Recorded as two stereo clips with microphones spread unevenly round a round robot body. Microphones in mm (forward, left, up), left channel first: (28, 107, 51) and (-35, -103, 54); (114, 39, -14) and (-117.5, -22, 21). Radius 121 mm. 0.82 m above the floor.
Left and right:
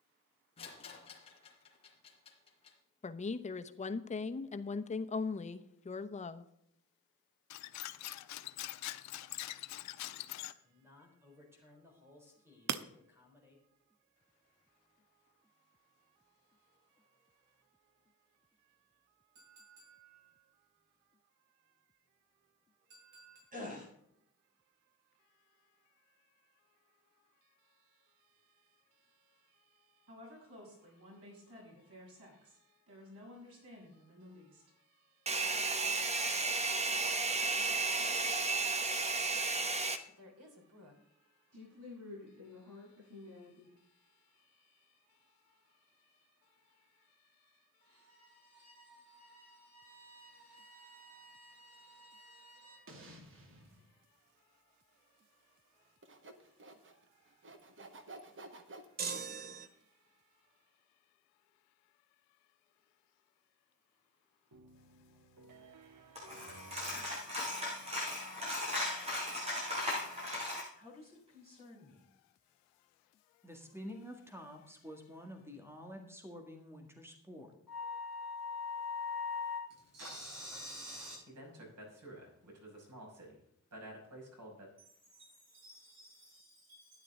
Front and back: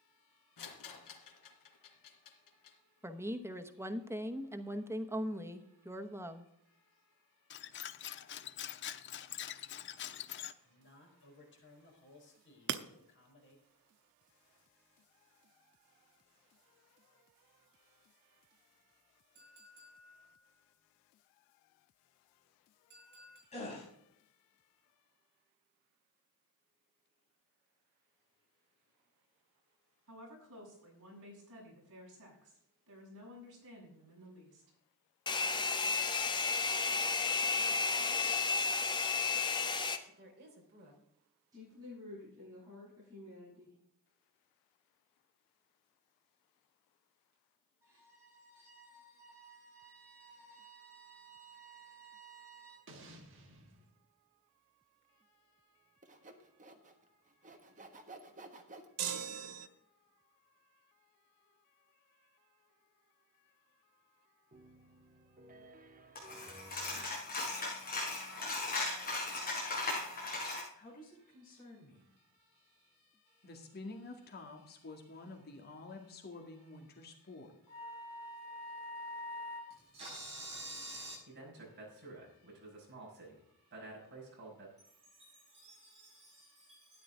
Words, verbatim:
For me, there is one thing and one thing only, your love. Not overturn the whole scheme to accommodate. Ugh. However closely one may study the fair sex, there is no understanding them in the least. There is a brook, deeply rooted in the heart of humanity. The spinning of tops was one of the all-absorbing winter sport. He then took Bethsura, which was a small city, but at a place called Beth...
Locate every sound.
0.6 s a rattle: 5° left, 2.5 m
3.0 s a woman speaking: 110° left, 1.0 m
7.5 s a squeak: 60° left, 0.7 m
10.6 s a man speaking: 30° right, 4.5 m
12.7 s breaking glass: 120° right, 0.8 m
19.4 s a clink: 120° right, 7.5 m
23.5 s a gasp: 50° right, 5 m
30.1 s a woman speaking: 130° right, 7 m
35.3 s a hair dryer: 50° right, 1.1 m
40.1 s a woman speaking: 110° right, 4 m
41.5 s a woman speaking: 90° right, 8 m
47.8 s a violin: 85° right, 6.5 m
52.9 s an explosion: 125° right, 2.5 m
56.0 s sawing: 105° right, 1.3 m
59.0 s a chime: 155° right, 1.1 m
64.5 s a piano: 110° right, 0.8 m
66.2 s a dropped coin: 45° right, 6 m
70.7 s a man speaking: 45° right, 7.5 m
73.4 s a woman speaking: 30° right, 1.9 m
77.7 s a flute: 15° right, 3.5 m
79.7 s a camera shutter: 100° right, 8.5 m
81.3 s a man speaking: 115° right, 6 m
84.8 s a chime: 100° right, 8 m